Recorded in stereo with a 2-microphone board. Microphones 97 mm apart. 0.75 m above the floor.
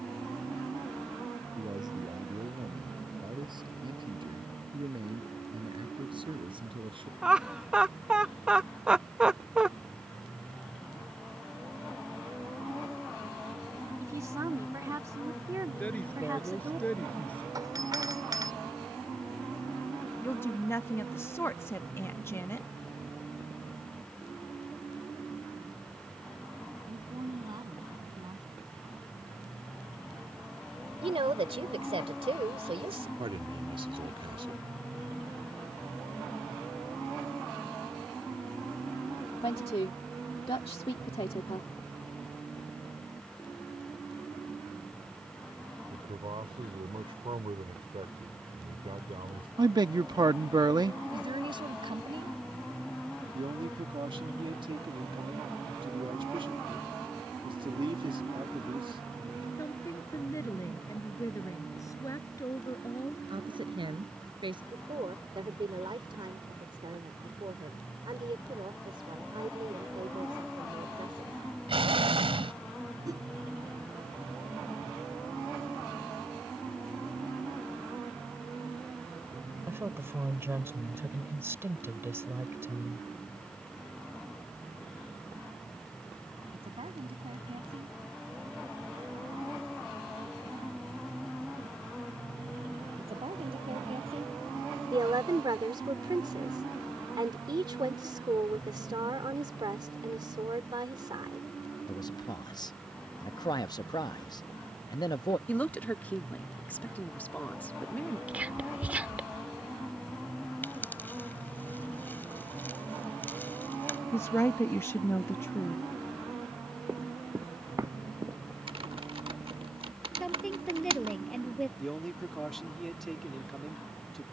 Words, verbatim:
He was the ideal woman, modest and teacher, who remained on active service until a ship. If you saw me, perhaps you would fear me. Steady, perhaps Sparkle, steady. You'll do nothing of the sort, said Aunt Janet. You know that you've accepted too, so you... Pardon me, Missus Oldcastle. twenty-two. Dutch sweet potato puff. The kibosses were much firmer than expected. We got down. I beg your pardon, Burley. Is there any sort of company? The only precaution he had taken in coming to the Archbishop was to leave his arquebus. Something belittling and withering swept over all opposite him. Before, there had been a lifetime of experiment before him, and he had put off this one idly in favour of something more pressing. I thought the foreign gentleman took an instinctive dislike to me. It's a bargain to call Patsy. It's a bargain declared Patsy. The eleven brothers were princes, and each went to school with a star on his breast and a sword by his side. There was a pause, and a cry of surprise, and then a voice. He looked at her keenly, expecting a response, but Miriam can't, he can't. He's right that you should know the truth. Something belittling and with... The only precaution he had taken in coming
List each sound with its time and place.
1.6 s a man speaking: 45° right (ahead or behind); by 7.1 s 65° right (ahead or behind)
7.2 s laughter: 10° right (ahead or behind)
14.0 s a woman speaking: 35° right (ahead or behind)
15.8 s a man speaking: 15° left (ahead or behind)
17.6 s a doorbell: 40° right (ahead or behind)
20.2 s a woman speaking: 25° left (ahead or behind)
26.9 s a woman speaking: 45° right (ahead or behind)
31.0 s a woman speaking: 75° right (ahead or behind)
33.2 s a man speaking: 60° right (ahead or behind)
39.4 s a woman speaking: 70° left (ahead or behind)
45.9 s a man speaking: 75° right (ahead or behind)
49.6 s a man speaking: 45° right (ahead or behind)
51.1 s a woman speaking: 60° right (ahead or behind)
53.3 s a man speaking: 55° right (ahead or behind)
59.6 s a woman speaking: 35° left (ahead or behind)
63.3 s a woman speaking: 60° right (ahead or behind)
64.7 s a woman speaking: 55° right (ahead or behind)
71.7 s an explosion: 75° right (ahead or behind)
73.0 s a whoosh: 40° right (ahead or behind)
79.7 s a woman speaking: 25° right (ahead or behind)
86.5 s a woman speaking: 80° right
93.0 s a woman speaking: 75° right (ahead or behind)
94.9 s a woman speaking: 50° right (ahead or behind)
101.9 s a man speaking: 45° left (ahead or behind)
105.5 s a woman speaking: 15° left (ahead or behind)
108.3 s whispering: 15° right (ahead or behind)
110.6 s a pop: 20° left (ahead or behind)
114.1 s a woman speaking: 25° left (ahead or behind)
116.9 s running footsteps: 20° right (ahead or behind); by 118.4 s 40° right (ahead or behind)
118.7 s typing on a keyboard: 65° right (ahead or behind)
120.2 s a woman speaking: 5° left (ahead or behind)
121.8 s a man speaking: 5° left (ahead or behind)